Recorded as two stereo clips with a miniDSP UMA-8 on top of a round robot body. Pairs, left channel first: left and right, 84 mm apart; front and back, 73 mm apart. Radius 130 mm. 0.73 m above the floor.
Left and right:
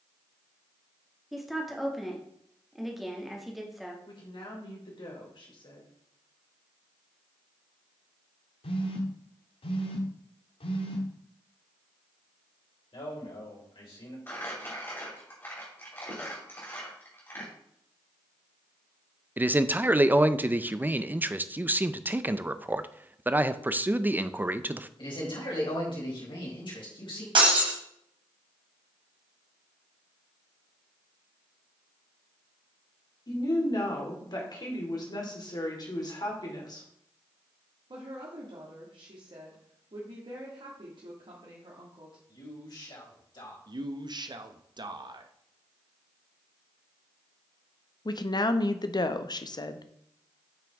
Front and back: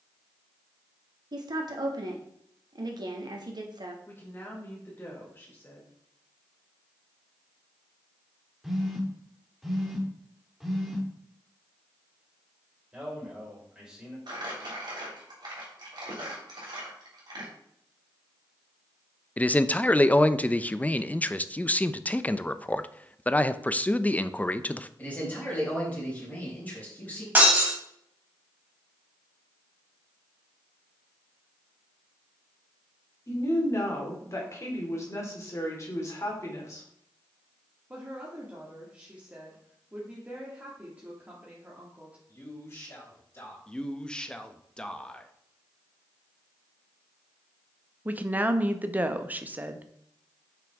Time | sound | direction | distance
1.3 | a woman speaking | straight behind | 2.0 m
4.0 | a woman speaking | 65° left | 3 m
8.6 | a phone buzzing | 95° left | 1.1 m
12.9 | a man speaking | 100° left | 4.5 m
14.3 | crumpling | 155° left | 3 m
19.4 | a man speaking | 45° right | 0.6 m
25.0 | a man speaking | 70° left | 4.5 m
27.4 | breaking glass | 115° right | 2 m
33.3 | a woman speaking | 50° left | 2.5 m
37.9 | a woman speaking | 110° right | 1.9 m
42.3 | a man speaking | 55° left | 4.5 m
43.7 | a man speaking | 75° right | 0.9 m
48.0 | a woman speaking | 115° left | 0.8 m